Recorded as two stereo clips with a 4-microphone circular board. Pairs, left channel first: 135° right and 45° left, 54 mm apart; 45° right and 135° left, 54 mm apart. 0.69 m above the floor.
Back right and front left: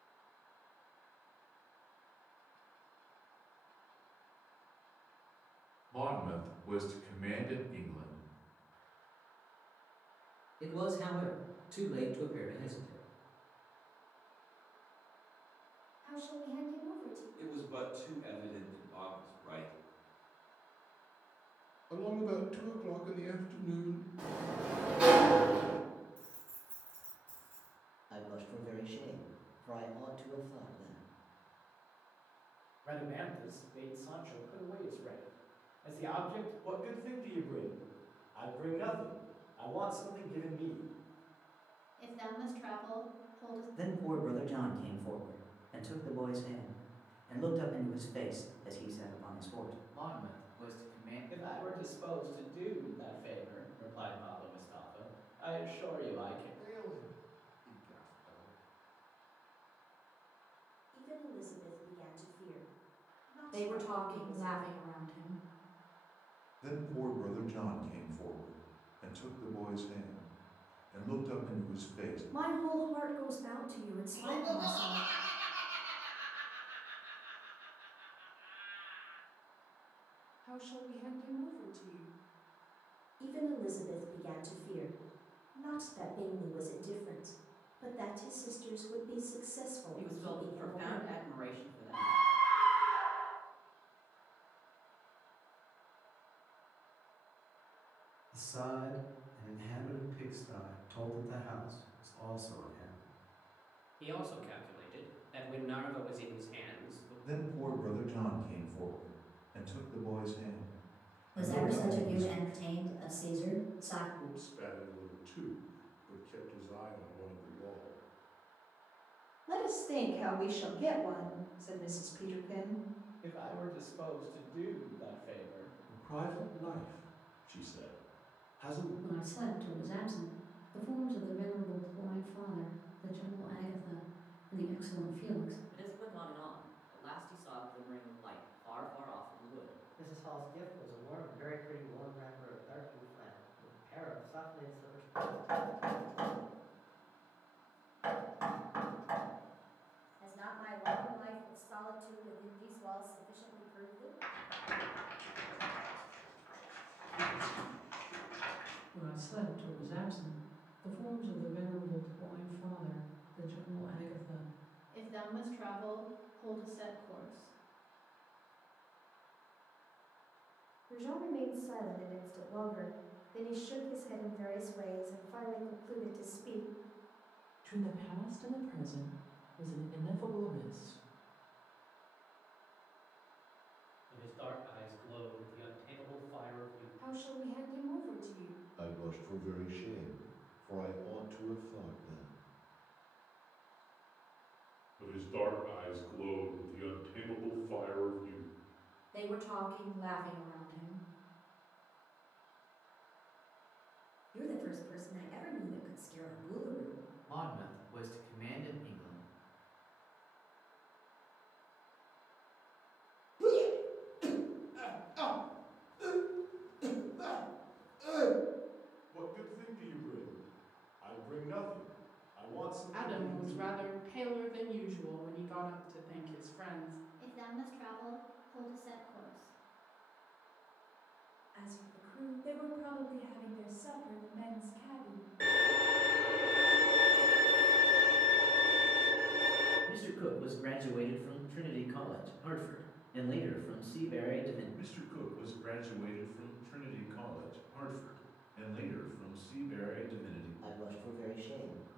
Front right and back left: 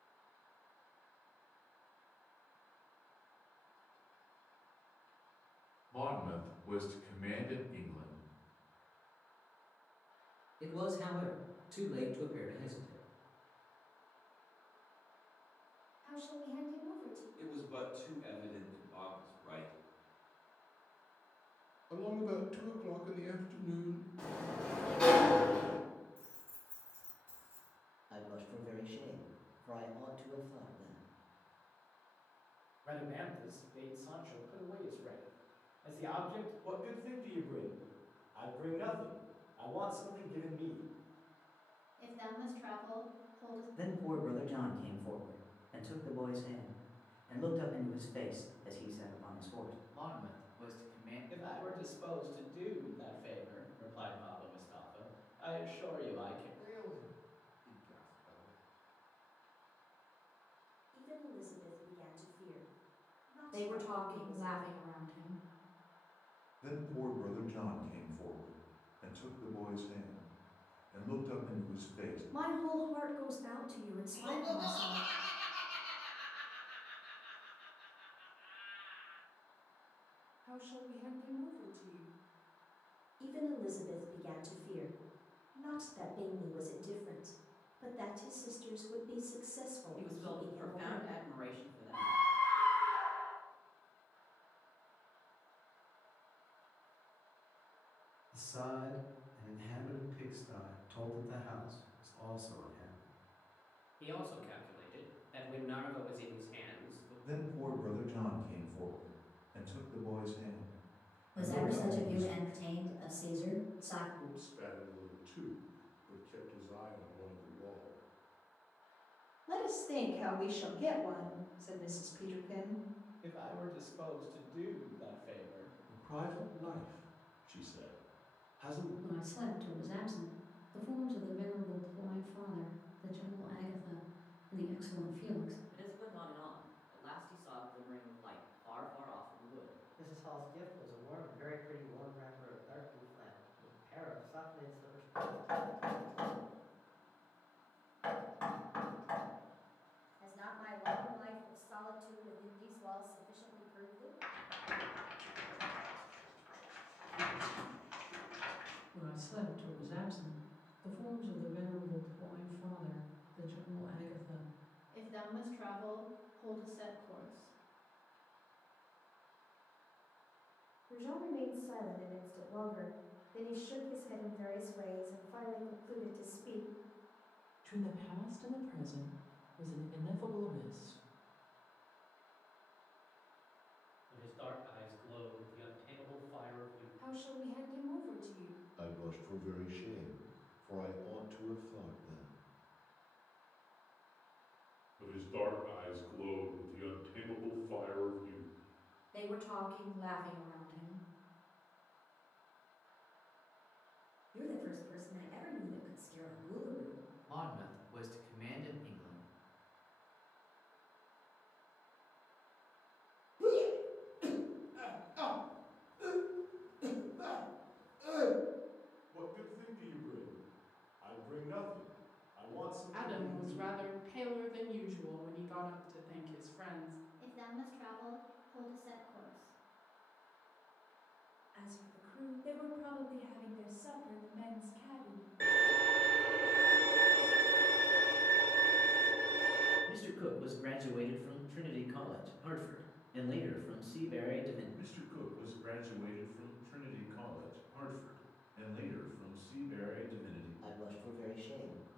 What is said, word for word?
Monmouth was to command in England. It was, however, too late to appear to hesitate. How shall we hand him over to you? It was but too evident that Bob was right. Along about two o'clock in the afternoon, I blushed for very shame, for I ought to have thought of that. Rhadamanthus bade Sancho put away his ring. As the object, what good thing do you bring? I bring nothing. I want something given me. If thou must travel, hold us. Then poor Brother John came forward, and took the boy's hand, and looked up into his face as he sat upon his horse. Monmouth was to command. If I were disposed to do that favor, replied Pablo Mustafa, I assure you I can. Really? Even Elizabeth began to fear. Not they were talking, laughing around him. Then poor Brother John came forward, and took the boy's hand, and looked up into his face. My whole heart goes out to you in spite of myself. How shall we hand him over to you? Even Elizabeth began to fear, not that Bingley was indifferent, but that his sisters would be successful in keeping him away. He was filled with profound admiration for them. The side and inhabited pigsty told that the house was also inhabited. He also calculated that when Narva was in his hands. Then poor Brother John came forward, and took the boy's hand. Was ever such a view entertained of Caesar? Socrates spat a little too, but kept his eye on one of the wall. Let us think how we shall get one, said Missus Peterkin. If I were disposed to do that favor. The private life, she said, hasn't. When I slept or was absent, the forms of the venerable polite father, the gentle Agatha, and the excellent Felix. It has went on and on. At last he saw a glimmering of light far, far off in the wood. Missus Hall's gift was a warm, very pretty warm wrapper of dark blue flannel, with a pair of soft knit slippers. Has not my long life of solitude within these walls sufficiently proved it? When I slept or was absent, the forms of the venerable polite father, the gentle Agatha. If thou must travel, hold a set course. Jean remained silent an instant longer. Then he shook his head in various ways and finally concluded to speak. Between the past and the present is an ineffable abyss. And his dark eyes glowed with the untamable fire of youth. How shall we hand him over to you? I blushed for very shame, for I ought to have thought then. But his dark eyes glowed with the untamable fire of youth. They were talking, laughing around him. You're the first person I ever knew that could scare a Boolooroo. Monmouth was to command in England. What good thing do you bring? I bring nothing. I want some. Adam was rather paler than usual when he got up to thank his friends. If thou must travel, hold a set course. As for the crew, they were probably having their supper in the men's cabin. Mister Cook was graduated from Trinity College, Hartford, and later from Seabury Divinity. Mister Cook was graduated from Trinity College, Hartford, and later from Seabury Divinity. I blushed for very shame,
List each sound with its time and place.
5.9 s a man speaking: 45° right, 0.8 m
10.6 s a man speaking: 65° left, 0.9 m
16.0 s a woman speaking: 25° left, 1.2 m
17.4 s a man speaking: 20° left, 1.5 m
21.9 s a man speaking: 100° right, 0.6 m
24.2 s a sliding door: 5° left, 0.7 m
26.2 s keys jangling: 170° left, 1.2 m
28.1 s a man speaking: 100° left, 0.6 m
32.9 s a man speaking: 60° left, 1.9 m
36.6 s a man speaking: 105° left, 1.2 m
42.0 s a woman speaking: 125° left, 0.8 m
43.8 s a man speaking: 55° right, 0.6 m
49.9 s a man speaking: 60° left, 1.0 m
51.3 s a man speaking: 30° left, 1.7 m
56.6 s a man speaking: 65° right, 0.6 m
60.9 s a woman speaking: straight behind, 1.0 m
63.5 s a woman speaking: 115° left, 1.2 m
66.6 s a man speaking: 40° right, 0.6 m
72.3 s a woman speaking: 65° left, 0.8 m
74.1 s laughter: 45° left, 1.7 m
80.4 s a woman speaking: 155° left, 0.6 m
83.2 s a woman speaking: 70° left, 0.7 m
90.0 s a woman speaking: 35° left, 1.4 m
91.9 s a scream: 65° right, 0.6 m
98.3 s a man speaking: 75° left, 1.9 m
104.0 s a man speaking: 25° right, 0.5 m
107.2 s a man speaking: 110° left, 1.2 m
111.3 s a woman speaking: 60° right, 1.0 m
114.2 s a man speaking: 165° left, 0.9 m
119.5 s a woman speaking: 15° left, 1.5 m
123.2 s a man speaking: 50° left, 1.4 m
125.9 s a man speaking: 170° right, 0.7 m
129.0 s a woman speaking: 115° right, 0.8 m
135.7 s a man speaking: 30° right, 1.2 m
140.0 s a man speaking: 55° left, 1.0 m
145.2 s knocking: 20° left, 1.5 m
150.2 s a woman speaking: 70° left, 0.7 m
154.2 s a rattle: 160° right, 0.7 m
158.9 s a woman speaking: 70° left, 2.0 m
164.9 s a woman speaking: 15° left, 1.2 m
170.9 s a woman speaking: 45° right, 0.7 m
177.6 s a woman speaking: 20° left, 1.4 m
184.1 s a man speaking: 15° left, 1.2 m
187.0 s a woman speaking: 40° left, 1.5 m
188.8 s a man speaking: 65° left, 1.5 m
195.0 s a man speaking: 85° right, 1.2 m
199.1 s a woman speaking: 20° left, 1.5 m
204.3 s a woman speaking: 130° left, 0.9 m
207.3 s a man speaking: 140° right, 0.7 m
213.4 s a shout: 130° left, 0.7 m
219.1 s a man speaking: 120° left, 0.9 m
222.9 s a woman speaking: 70° left, 0.5 m
227.2 s a woman speaking: 95° left, 0.7 m
231.5 s a woman speaking: 75° left, 1.2 m
235.4 s a violin: 90° right, 0.9 m
239.9 s a man speaking: 140° right, 0.5 m
244.8 s a man speaking: 135° left, 1.1 m
250.6 s a man speaking: 30° left, 1.7 m